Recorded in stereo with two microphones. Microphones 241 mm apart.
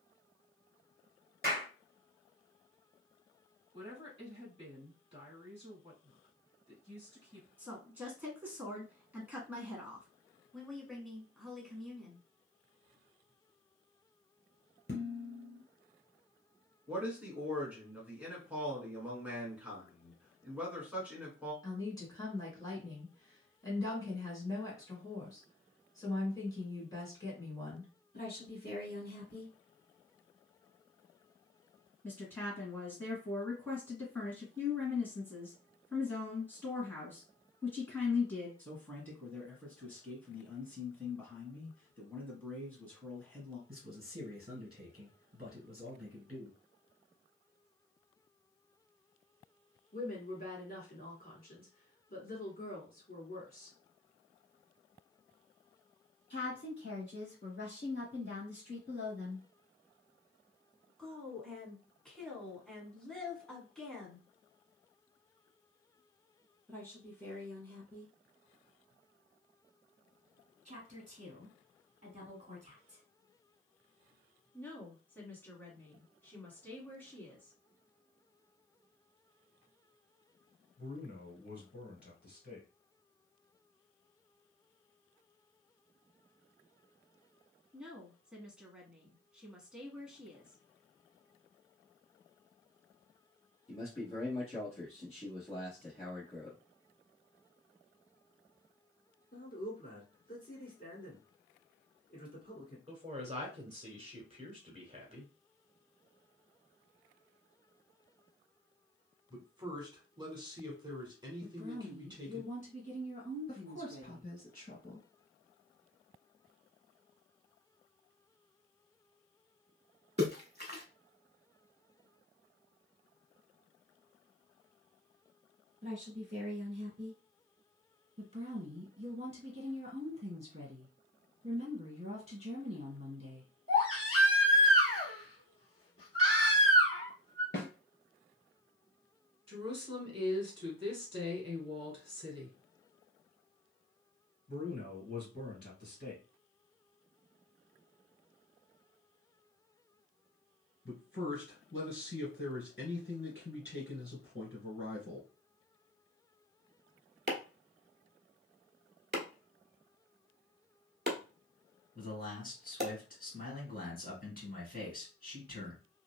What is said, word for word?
Whatever it had been, diaries or whatnot, that used to keep... So, just take the sword and cut my head off. When will you bring me Holy Communion? What is the origin of the inequality among mankind, and whether such inequality... I'll need to come like lightning, and Duncan has no extra horse, so I'm thinking you'd best get me one. But I shall be very unhappy. Mister Tappan was therefore requested to furnish a few reminiscences from his own storehouse, which he kindly did. So frantic were their efforts to escape from the unseen thing behind me that one of the braves was hurled headlong. This was a serious undertaking, but it was all they could do. Women were bad enough in all conscience, but little girls were worse. Cabs and carriages were rushing up and down the street below them. Go and kill and live again. But I shall be very unhappy. Chapter two, a double quartet. No, said Mister Redmayne. She must stay where she is. Bruno was burnt at the stake. No, said Mister Redmayne. She must stay where she is. She must be very much altered since she was last at Howard Grove. Not Upland. Let's see thee standing. It was the publican. So far as I can see, she appears to be happy. But first, let us see if there is anything Brian, that can be taken. You want to be getting your own things. Of course, ready. Papa is a trouble. But I shall be very unhappy. But Brownie, you'll want to be getting your own things ready. Remember, you're off to Germany on Monday. Jerusalem is to this day a walled city. Bruno was burnt at the stake. But first, let us see if there is anything that can be taken as a point of arrival. With a last, swift, smiling glance up into my face, she turned.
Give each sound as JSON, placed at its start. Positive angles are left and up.
{"t": 1.4, "sound": "a clap", "side_deg": 40, "distance_m": 1.8}
{"t": 3.7, "sound": "a woman speaking", "side_deg": -25, "distance_m": 1.5}
{"t": 7.6, "sound": "a woman speaking", "side_deg": -5, "distance_m": 1.1}
{"t": 10.5, "sound": "a woman speaking", "side_deg": 0, "distance_m": 1.1}
{"t": 14.9, "sound": "dishes clattering", "side_deg": 60, "distance_m": 1.6}
{"t": 16.9, "sound": "a man speaking", "side_deg": -5, "distance_m": 1.5}
{"t": 21.6, "sound": "a woman speaking", "side_deg": 15, "distance_m": 1.7}
{"t": 28.1, "sound": "a woman speaking", "side_deg": 45, "distance_m": 2.0}
{"t": 32.0, "sound": "a woman speaking", "side_deg": 10, "distance_m": 1.8}
{"t": 38.6, "sound": "a man speaking", "side_deg": 10, "distance_m": 1.6}
{"t": 43.7, "sound": "a man speaking", "side_deg": -25, "distance_m": 1.9}
{"t": 49.9, "sound": "a woman speaking", "side_deg": 40, "distance_m": 1.7}
{"t": 56.3, "sound": "a woman speaking", "side_deg": 50, "distance_m": 1.9}
{"t": 61.0, "sound": "a woman speaking", "side_deg": 5, "distance_m": 1.6}
{"t": 66.7, "sound": "a woman speaking", "side_deg": 10, "distance_m": 1.0}
{"t": 70.7, "sound": "a woman speaking", "side_deg": -30, "distance_m": 1.5}
{"t": 74.5, "sound": "a woman speaking", "side_deg": 10, "distance_m": 1.5}
{"t": 80.8, "sound": "a man speaking", "side_deg": 45, "distance_m": 2.0}
{"t": 87.7, "sound": "a woman speaking", "side_deg": -5, "distance_m": 1.1}
{"t": 93.7, "sound": "a man speaking", "side_deg": 25, "distance_m": 1.4}
{"t": 99.3, "sound": "a man speaking", "side_deg": 40, "distance_m": 2.0}
{"t": 102.9, "sound": "a woman speaking", "side_deg": -25, "distance_m": 1.4}
{"t": 109.3, "sound": "a man speaking", "side_deg": -20, "distance_m": 1.2}
{"t": 111.4, "sound": "a woman speaking", "side_deg": 35, "distance_m": 1.9}
{"t": 113.5, "sound": "a woman speaking", "side_deg": 40, "distance_m": 2.5}
{"t": 120.2, "sound": "a splash", "side_deg": -30, "distance_m": 1.0}
{"t": 125.8, "sound": "a woman speaking", "side_deg": -35, "distance_m": 1.2}
{"t": 128.2, "sound": "a woman speaking", "side_deg": -30, "distance_m": 1.8}
{"t": 133.7, "sound": "a baby crying", "side_deg": 65, "distance_m": 1.4}
{"t": 137.5, "sound": "a snare drum", "side_deg": 50, "distance_m": 1.3}
{"t": 139.5, "sound": "a woman speaking", "side_deg": -25, "distance_m": 1.4}
{"t": 144.5, "sound": "a man speaking", "side_deg": 35, "distance_m": 2.0}
{"t": 150.8, "sound": "a man speaking", "side_deg": 50, "distance_m": 1.9}
{"t": 157.3, "sound": "chopping", "side_deg": -45, "distance_m": 1.0}
{"t": 161.9, "sound": "a man speaking", "side_deg": 40, "distance_m": 2.0}